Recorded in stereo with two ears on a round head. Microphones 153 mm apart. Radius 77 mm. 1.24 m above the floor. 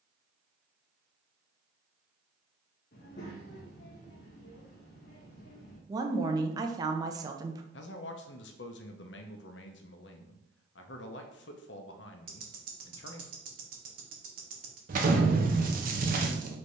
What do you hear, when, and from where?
2.9 s a child speaking: 65° left (ahead or behind), 1.0 m
5.9 s a woman speaking: 20° right (ahead or behind), 0.5 m
7.7 s a man speaking: 70° left (ahead or behind), 0.7 m
12.3 s ticking: 50° right (ahead or behind), 1.0 m
14.9 s an explosion: 50° right (ahead or behind), 0.7 m